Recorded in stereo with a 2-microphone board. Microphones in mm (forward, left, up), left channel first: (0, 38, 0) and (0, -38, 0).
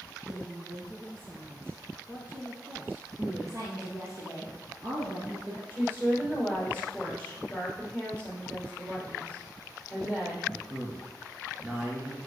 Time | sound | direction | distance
0.3 | a woman speaking | 25° right (ahead or behind) | 1.4 m
3.2 | a woman speaking | 45° right (ahead or behind) | 2.5 m
5.7 | a woman speaking | 25° right (ahead or behind) | 3.5 m
10.5 | a man speaking | 20° right (ahead or behind) | 1.8 m